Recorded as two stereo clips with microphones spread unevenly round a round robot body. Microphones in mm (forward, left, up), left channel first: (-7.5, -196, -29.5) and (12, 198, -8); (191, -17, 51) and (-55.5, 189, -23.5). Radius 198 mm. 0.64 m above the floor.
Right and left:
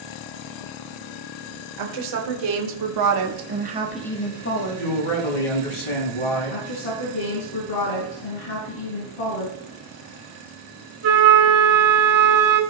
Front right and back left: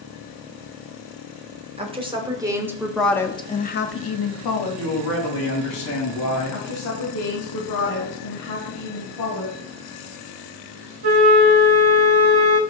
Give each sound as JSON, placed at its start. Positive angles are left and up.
{"t": 1.8, "sound": "a woman speaking", "azimuth_deg": 75, "distance_m": 3.0}
{"t": 4.7, "sound": "a man speaking", "azimuth_deg": -80, "distance_m": 5.0}
{"t": 6.5, "sound": "a woman speaking", "azimuth_deg": -70, "distance_m": 5.0}
{"t": 11.0, "sound": "a flute", "azimuth_deg": 145, "distance_m": 3.0}